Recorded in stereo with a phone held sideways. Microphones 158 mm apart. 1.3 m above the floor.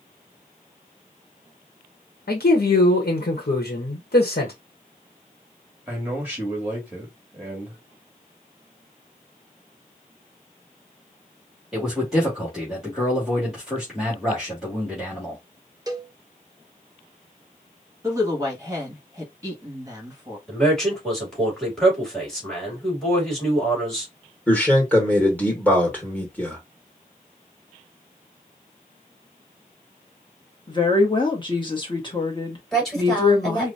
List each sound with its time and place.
2.3 s a man speaking: 75° left (ahead or behind), 1.0 m
5.9 s a man speaking: 10° right (ahead or behind), 2 m
11.7 s a man speaking: 5° right (ahead or behind), 1.9 m
15.9 s a cowbell: 25° right (ahead or behind), 0.6 m
18.0 s a woman speaking: 20° right (ahead or behind), 1.8 m
20.5 s a man speaking: 5° left (ahead or behind), 2.5 m
24.5 s a man speaking: 10° left (ahead or behind), 1.2 m
30.7 s a woman speaking: 30° left (ahead or behind), 1.0 m
32.7 s a woman speaking: centre (ahead or behind), 3 m